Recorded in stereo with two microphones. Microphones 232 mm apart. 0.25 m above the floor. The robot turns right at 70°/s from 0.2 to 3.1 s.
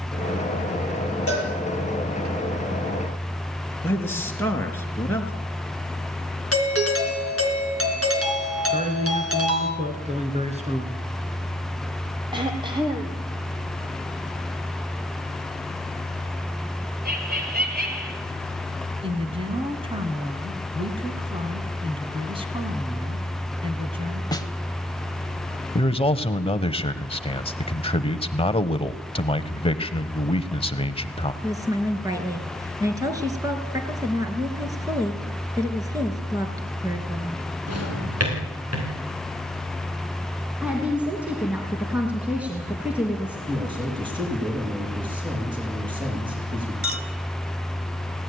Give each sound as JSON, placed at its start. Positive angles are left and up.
{"t": 1.3, "sound": "a cowbell", "side_deg": 65, "distance_m": 7.0}
{"t": 3.8, "sound": "a man speaking", "side_deg": 10, "distance_m": 3.0}
{"t": 6.5, "sound": "a doorbell", "side_deg": -65, "distance_m": 4.0}
{"t": 8.7, "sound": "a man speaking", "side_deg": -25, "distance_m": 3.5}
{"t": 12.3, "sound": "throat clearing", "side_deg": -20, "distance_m": 3.5}
{"t": 17.1, "sound": "laughter", "side_deg": -35, "distance_m": 5.5}
{"t": 19.0, "sound": "a woman speaking", "side_deg": -20, "distance_m": 2.5}
{"t": 24.3, "sound": "a snare drum", "side_deg": 15, "distance_m": 1.1}
{"t": 25.8, "sound": "a man speaking", "side_deg": 20, "distance_m": 1.0}
{"t": 31.4, "sound": "a woman speaking", "side_deg": -15, "distance_m": 3.5}
{"t": 37.7, "sound": "a drawer", "side_deg": -85, "distance_m": 7.5}
{"t": 40.6, "sound": "a woman speaking", "side_deg": -5, "distance_m": 3.0}
{"t": 43.5, "sound": "a man speaking", "side_deg": -20, "distance_m": 7.5}
{"t": 46.8, "sound": "a clink", "side_deg": -60, "distance_m": 1.4}